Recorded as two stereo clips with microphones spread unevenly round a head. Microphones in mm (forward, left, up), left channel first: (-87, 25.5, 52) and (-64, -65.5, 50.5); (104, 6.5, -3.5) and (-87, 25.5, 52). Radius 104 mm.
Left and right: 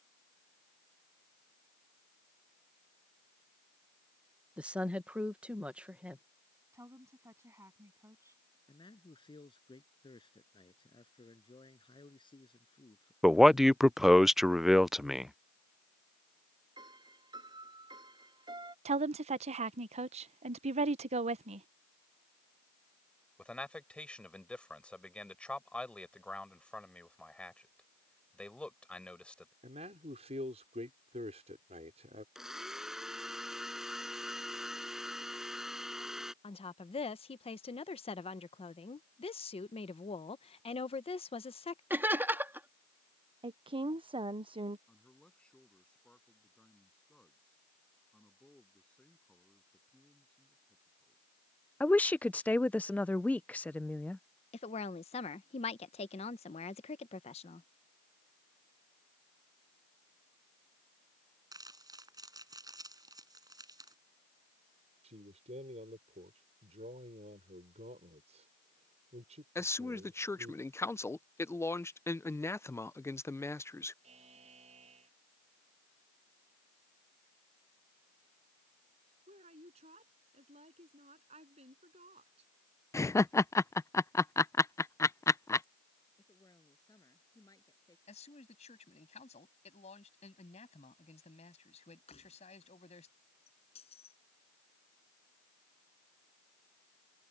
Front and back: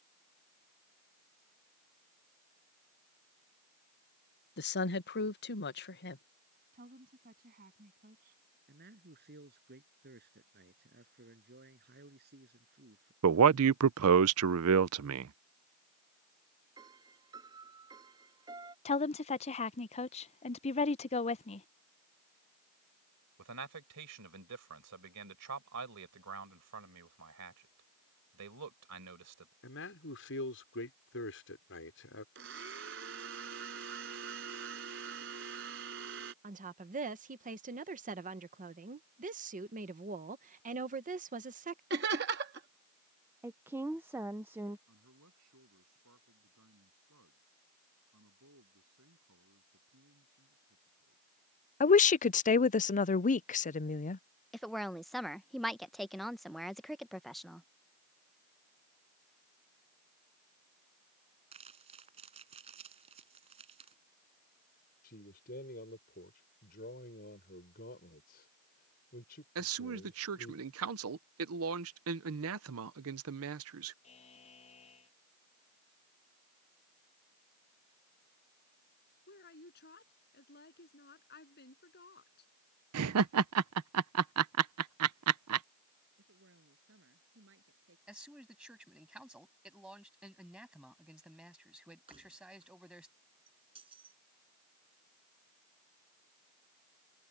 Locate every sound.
4.6 s a woman speaking: 5° left
6.7 s a woman speaking: 140° right
8.7 s a man speaking: 140° left
13.2 s a man speaking: 165° right
16.8 s a piano: 115° right
18.9 s a woman speaking: 70° right
23.4 s a man speaking: straight behind
29.6 s a man speaking: 40° right
32.4 s a blender: 160° right
36.4 s a woman speaking: 120° left
41.9 s laughter: 145° right
43.4 s a woman speaking: 100° right
44.9 s a man speaking: 175° right
51.8 s a woman speaking: 30° left
54.5 s a woman speaking: 80° left
61.5 s crumpling: 125° right
65.0 s a man speaking: 55° right
69.5 s a man speaking: 165° left
74.0 s a buzzer: 65° right
79.3 s a woman speaking: 50° right
82.9 s laughter: 165° left
86.2 s a woman speaking: 155° left
88.1 s a man speaking: 90° left
92.1 s keys jangling: 110° left